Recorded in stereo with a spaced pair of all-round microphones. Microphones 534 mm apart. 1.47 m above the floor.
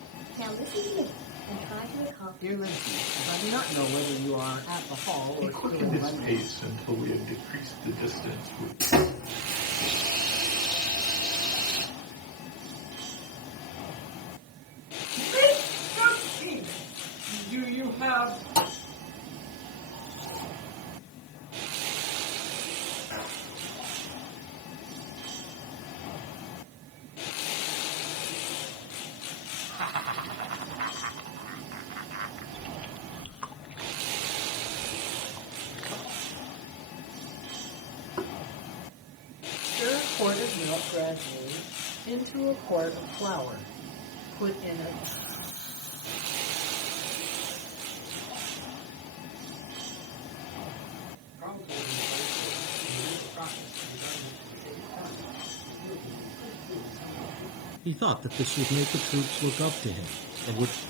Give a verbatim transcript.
Now listen to me and try to recall your listening. I do not know whether you are at the hall or still in this pace until we have decreased the distance with Do you have stir a quart of milk gradually into a quart of flour. Put in a He thought that this would make the troops look up to him and would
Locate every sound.
0.4 s a woman speaking: 65° right (ahead or behind), 3 m
2.4 s a man speaking: 35° left (ahead or behind), 2.0 m
5.4 s a man speaking: 50° right (ahead or behind), 7 m
8.8 s sawing: 15° right (ahead or behind), 4 m
15.2 s a shout: 35° right (ahead or behind), 3 m
18.6 s a thud: 65° left (ahead or behind), 4 m
23.1 s a gunshot: 65° left (ahead or behind), 2.5 m
29.7 s laughter: 75° right (ahead or behind), 1.0 m
32.5 s chewing: centre (ahead or behind), 0.7 m
38.2 s knocking: 10° right (ahead or behind), 1.9 m
39.6 s a woman speaking: 60° left (ahead or behind), 2.5 m
45.0 s a hiss: 55° right (ahead or behind), 1.5 m
51.4 s a man speaking: 50° right (ahead or behind), 7 m
57.9 s a man speaking: 25° right (ahead or behind), 0.6 m